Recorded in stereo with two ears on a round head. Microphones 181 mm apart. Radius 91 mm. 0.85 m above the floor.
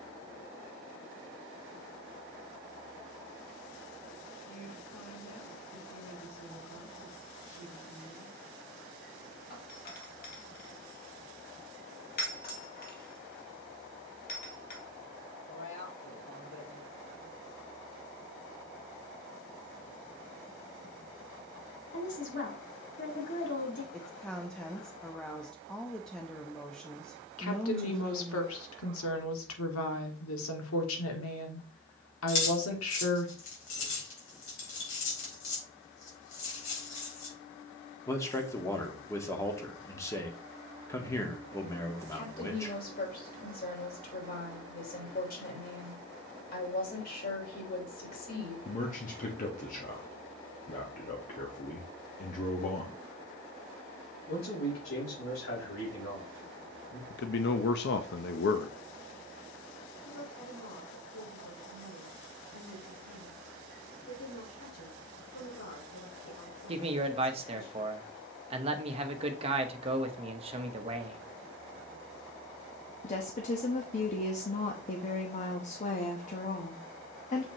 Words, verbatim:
And this as well, when the good old Dick... Its contents aroused all the tender emotions. Captain Nemo's first concern was to revive this unfortunate man. I wasn't sure... Let's strike the water with the halter and say, "Come here, O mare of the mountain witch." Captain Nemo's first concern was to revive this unfortunate man. I wasn't sure he would succeed. The merchants picked up the child, wrapped it up carefully, and drove on. Once a week, Jane's nurse had her evening off. It could be no worse off than they were. Philip and Maud pulled the boat to Henry. Henry took aim. They did not catch it. On guard left the outside. Give me your advice, therefore, and let me have a good guide to go with me and show me the way. Despotism of beauty is not a very mild sway after all. And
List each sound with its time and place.
4.5 s a woman speaking: 75° left (ahead or behind), 5 m
9.5 s a doorbell: 45° left (ahead or behind), 1.9 m
15.5 s a woman speaking: 65° left (ahead or behind), 5 m
21.9 s a woman speaking: 65° left (ahead or behind), 4.5 m
23.9 s a woman speaking: 5° left (ahead or behind), 0.7 m
27.4 s a woman speaking: 80° left, 1.8 m
32.3 s keys jangling: 70° left (ahead or behind), 4 m
38.1 s a man speaking: 15° left (ahead or behind), 1.4 m
42.1 s a woman speaking: 45° left (ahead or behind), 3.5 m
48.6 s a man speaking: 40° left (ahead or behind), 1.2 m
54.3 s a man speaking: 70° left (ahead or behind), 4.5 m
57.1 s a man speaking: 55° left (ahead or behind), 0.6 m
60.0 s a woman speaking: 75° left (ahead or behind), 4 m
66.7 s a man speaking: 30° right (ahead or behind), 0.9 m
73.0 s a woman speaking: 40° left (ahead or behind), 0.9 m